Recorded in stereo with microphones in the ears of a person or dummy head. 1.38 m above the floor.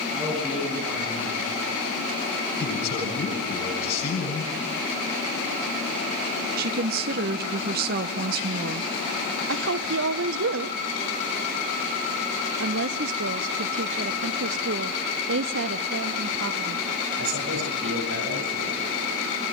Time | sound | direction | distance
0.1 | a man speaking | 10° right (ahead or behind) | 9.5 m
2.6 | a man speaking | 40° left (ahead or behind) | 9.5 m
6.6 | a woman speaking | 55° right (ahead or behind) | 1.1 m
9.5 | a woman speaking | 65° right (ahead or behind) | 0.8 m
12.6 | a woman speaking | 65° right (ahead or behind) | 0.6 m
17.2 | a man speaking | 75° right (ahead or behind) | 9 m